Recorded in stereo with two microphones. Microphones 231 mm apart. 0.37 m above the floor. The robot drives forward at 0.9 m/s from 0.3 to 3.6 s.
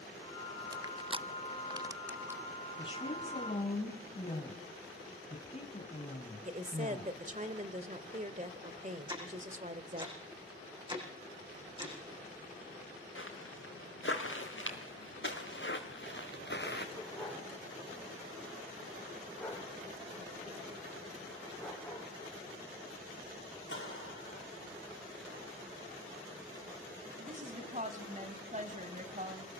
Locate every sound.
0.7 s crushing: 15° right (ahead or behind), 0.7 m; by 2.4 s 10° right (ahead or behind), 1.1 m
2.8 s a woman speaking: 25° left (ahead or behind), 3.5 m; by 7.1 s 30° left (ahead or behind), 3 m
6.5 s a woman speaking: 35° right (ahead or behind), 1.3 m
9.1 s ticking: 20° right (ahead or behind), 6 m
13.2 s footsteps: 60° left (ahead or behind), 4.5 m; by 16.9 s 50° left (ahead or behind), 2.5 m
17.0 s a dog barking: 5° left (ahead or behind), 7.5 m
23.7 s a clap: 60° left (ahead or behind), 6.5 m
27.2 s a woman speaking: 35° right (ahead or behind), 2.5 m